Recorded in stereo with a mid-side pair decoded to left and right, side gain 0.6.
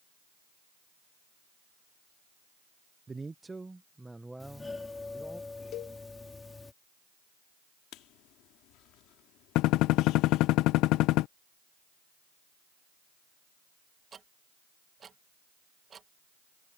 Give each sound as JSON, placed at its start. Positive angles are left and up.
{"t": 3.1, "sound": "a man speaking", "azimuth_deg": -20}
{"t": 4.4, "sound": "a doorbell", "azimuth_deg": 15}
{"t": 5.7, "sound": "a cowbell", "azimuth_deg": 55}
{"t": 7.9, "sound": "writing", "azimuth_deg": 70}
{"t": 9.6, "sound": "a gunshot", "azimuth_deg": 70}
{"t": 14.1, "sound": "ticking", "azimuth_deg": -35}